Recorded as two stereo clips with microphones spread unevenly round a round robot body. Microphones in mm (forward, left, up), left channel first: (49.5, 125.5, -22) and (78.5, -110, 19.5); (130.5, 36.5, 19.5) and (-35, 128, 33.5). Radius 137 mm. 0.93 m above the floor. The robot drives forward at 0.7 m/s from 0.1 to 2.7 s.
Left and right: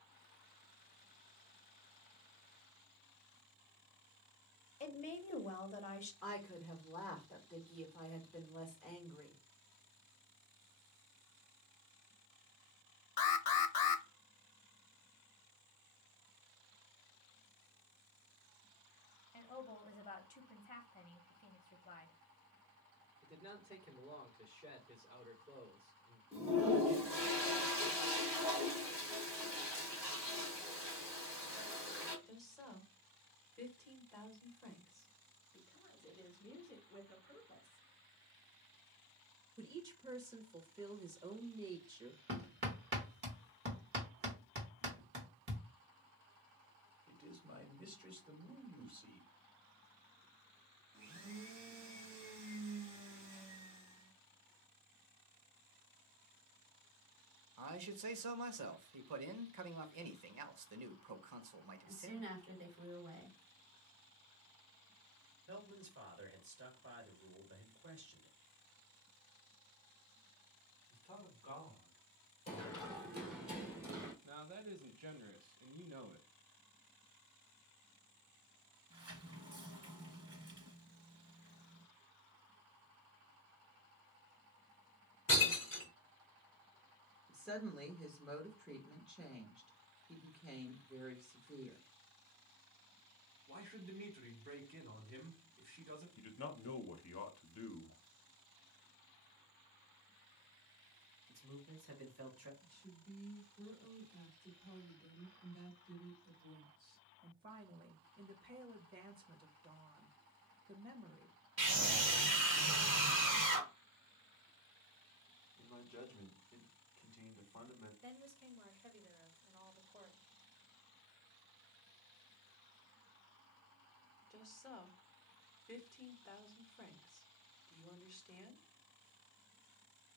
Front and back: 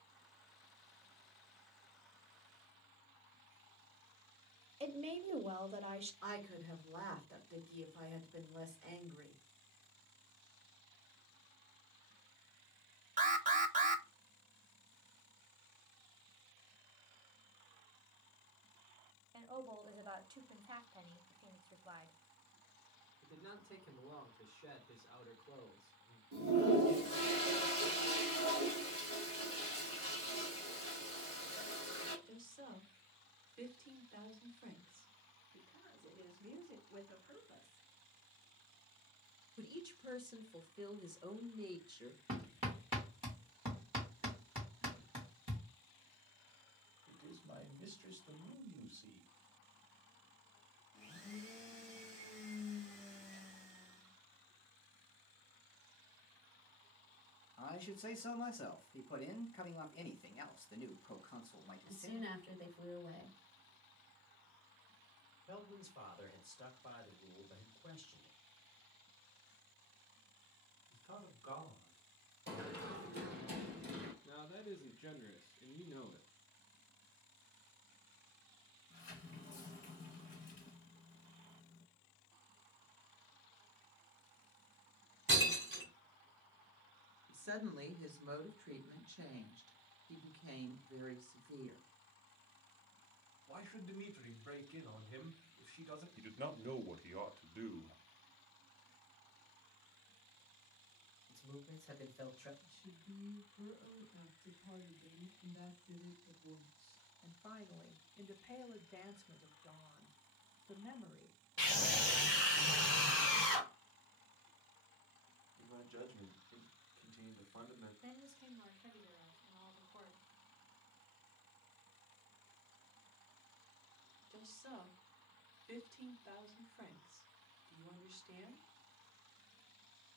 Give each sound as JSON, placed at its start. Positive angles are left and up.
{"t": 4.8, "sound": "a woman speaking", "azimuth_deg": 105, "distance_m": 0.6}
{"t": 6.2, "sound": "a woman speaking", "azimuth_deg": -175, "distance_m": 1.7}
{"t": 13.2, "sound": "an alarm", "azimuth_deg": 95, "distance_m": 0.7}
{"t": 19.3, "sound": "a woman speaking", "azimuth_deg": 90, "distance_m": 0.7}
{"t": 23.2, "sound": "a man speaking", "azimuth_deg": -155, "distance_m": 2.5}
{"t": 26.3, "sound": "a toilet flushing", "azimuth_deg": -170, "distance_m": 1.8}
{"t": 32.2, "sound": "a woman speaking", "azimuth_deg": 160, "distance_m": 1.1}
{"t": 35.5, "sound": "a woman speaking", "azimuth_deg": 160, "distance_m": 1.9}
{"t": 39.6, "sound": "a woman speaking", "azimuth_deg": -160, "distance_m": 0.6}
{"t": 42.3, "sound": "hammering", "azimuth_deg": -140, "distance_m": 1.0}
{"t": 47.1, "sound": "a man speaking", "azimuth_deg": -155, "distance_m": 2.0}
{"t": 50.9, "sound": "a blender", "azimuth_deg": -130, "distance_m": 1.5}
{"t": 57.6, "sound": "a man speaking", "azimuth_deg": -95, "distance_m": 0.5}
{"t": 61.9, "sound": "a woman speaking", "azimuth_deg": -140, "distance_m": 1.4}
{"t": 65.5, "sound": "a man speaking", "azimuth_deg": -135, "distance_m": 1.2}
{"t": 70.9, "sound": "a man speaking", "azimuth_deg": 160, "distance_m": 1.5}
{"t": 72.5, "sound": "running footsteps", "azimuth_deg": 170, "distance_m": 1.5}
{"t": 74.2, "sound": "a man speaking", "azimuth_deg": -65, "distance_m": 0.5}
{"t": 78.9, "sound": "a sliding door", "azimuth_deg": -60, "distance_m": 0.8}
{"t": 85.3, "sound": "breaking glass", "azimuth_deg": 170, "distance_m": 2.0}
{"t": 87.3, "sound": "a woman speaking", "azimuth_deg": -175, "distance_m": 0.8}
{"t": 93.5, "sound": "a man speaking", "azimuth_deg": -145, "distance_m": 1.7}
{"t": 96.2, "sound": "a man speaking", "azimuth_deg": 110, "distance_m": 0.8}
{"t": 101.3, "sound": "a man speaking", "azimuth_deg": -130, "distance_m": 1.4}
{"t": 102.6, "sound": "a woman speaking", "azimuth_deg": 180, "distance_m": 2.5}
{"t": 107.2, "sound": "a woman speaking", "azimuth_deg": -115, "distance_m": 0.6}
{"t": 111.6, "sound": "a scream", "azimuth_deg": -130, "distance_m": 1.3}
{"t": 115.6, "sound": "a man speaking", "azimuth_deg": 155, "distance_m": 1.3}
{"t": 118.0, "sound": "a woman speaking", "azimuth_deg": -145, "distance_m": 1.1}
{"t": 124.3, "sound": "a woman speaking", "azimuth_deg": 170, "distance_m": 1.1}